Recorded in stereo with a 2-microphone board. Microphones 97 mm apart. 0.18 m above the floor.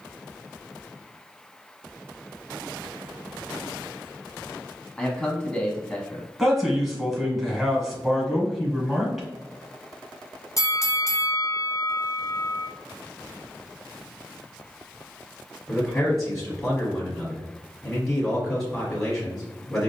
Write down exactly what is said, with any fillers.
I have come today to fetch her. That's a useful thing to have, Spargo, he remarked. For the pirates used to plunder one another, and indeed all coast populations, whether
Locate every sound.
5.0 s a man speaking: 10° left (ahead or behind), 1.0 m
6.4 s a man speaking: centre (ahead or behind), 1.2 m
10.6 s a bell: 40° left (ahead or behind), 0.6 m
15.7 s a man speaking: 15° left (ahead or behind), 1.5 m